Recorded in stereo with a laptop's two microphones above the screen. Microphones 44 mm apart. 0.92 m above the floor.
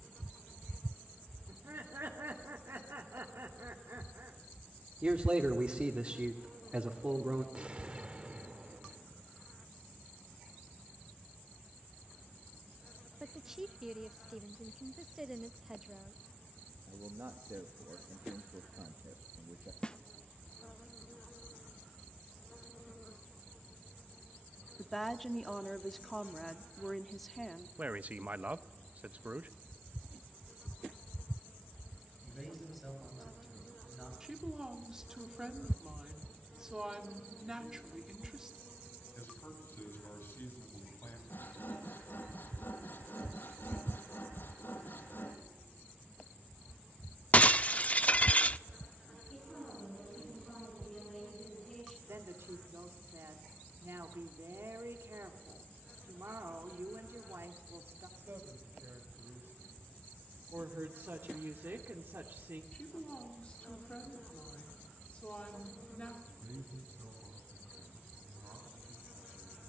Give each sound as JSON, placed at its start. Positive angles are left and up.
{"t": 1.5, "sound": "laughter", "side_deg": -70, "distance_m": 2.5}
{"t": 5.0, "sound": "a man speaking", "side_deg": -35, "distance_m": 2.5}
{"t": 7.5, "sound": "an explosion", "side_deg": -25, "distance_m": 2.5}
{"t": 13.2, "sound": "a woman speaking", "side_deg": -10, "distance_m": 0.7}
{"t": 16.9, "sound": "a man speaking", "side_deg": -65, "distance_m": 1.3}
{"t": 19.8, "sound": "a snare drum", "side_deg": 20, "distance_m": 0.7}
{"t": 24.8, "sound": "a woman speaking", "side_deg": 5, "distance_m": 1.5}
{"t": 27.8, "sound": "a man speaking", "side_deg": -35, "distance_m": 0.9}
{"t": 32.2, "sound": "a man speaking", "side_deg": 0, "distance_m": 5.0}
{"t": 34.2, "sound": "a woman speaking", "side_deg": -15, "distance_m": 2.5}
{"t": 39.1, "sound": "a man speaking", "side_deg": 65, "distance_m": 6.0}
{"t": 41.3, "sound": "sawing", "side_deg": 55, "distance_m": 5.5}
{"t": 47.3, "sound": "breaking glass", "side_deg": 35, "distance_m": 0.5}
{"t": 49.3, "sound": "a woman speaking", "side_deg": 10, "distance_m": 9.5}
{"t": 52.1, "sound": "a woman speaking", "side_deg": -75, "distance_m": 2.0}
{"t": 58.2, "sound": "a man speaking", "side_deg": -60, "distance_m": 4.0}
{"t": 60.5, "sound": "a woman speaking", "side_deg": -65, "distance_m": 2.5}
{"t": 62.7, "sound": "a woman speaking", "side_deg": 30, "distance_m": 2.5}
{"t": 66.3, "sound": "a man speaking", "side_deg": -85, "distance_m": 6.0}